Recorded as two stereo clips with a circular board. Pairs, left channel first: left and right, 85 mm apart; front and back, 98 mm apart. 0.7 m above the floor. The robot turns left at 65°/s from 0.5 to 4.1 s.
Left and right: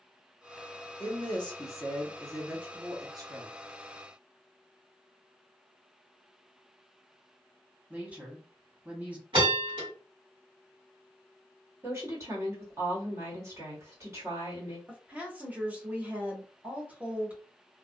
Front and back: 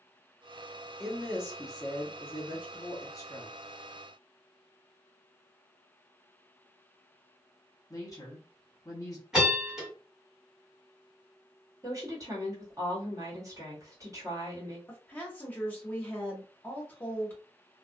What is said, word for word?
"In this," he said, "is a vegetable extract." Later, when these... So she determined with all her might and strength to try and make... Of passengers, we had, all told,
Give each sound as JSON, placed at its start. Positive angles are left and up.
{"t": 1.0, "sound": "a woman speaking", "azimuth_deg": 90, "distance_m": 1.2}
{"t": 7.9, "sound": "a woman speaking", "azimuth_deg": -25, "distance_m": 0.9}
{"t": 9.3, "sound": "a bell", "azimuth_deg": -95, "distance_m": 1.5}
{"t": 11.8, "sound": "a woman speaking", "azimuth_deg": -135, "distance_m": 1.4}
{"t": 14.9, "sound": "a woman speaking", "azimuth_deg": -45, "distance_m": 0.9}